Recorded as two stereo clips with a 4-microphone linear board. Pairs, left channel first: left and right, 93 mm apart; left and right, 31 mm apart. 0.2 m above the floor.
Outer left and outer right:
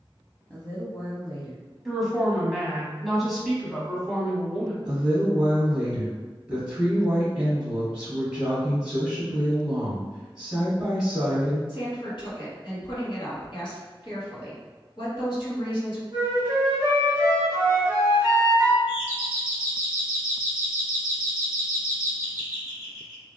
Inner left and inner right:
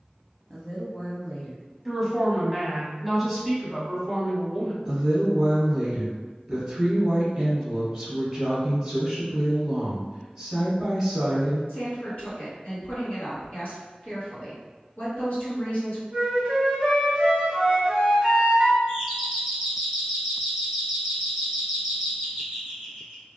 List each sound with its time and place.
0.5 s a woman speaking: 20° left (ahead or behind), 1.0 m; by 1.6 s 55° left (ahead or behind), 1.6 m
1.9 s a woman speaking: 5° right (ahead or behind), 1.0 m
4.8 s a woman speaking: 5° right (ahead or behind), 1.1 m
11.7 s a woman speaking: 60° left (ahead or behind), 1.9 m
16.1 s a flute: 25° right (ahead or behind), 1.7 m
18.9 s a doorbell: 15° right (ahead or behind), 1.4 m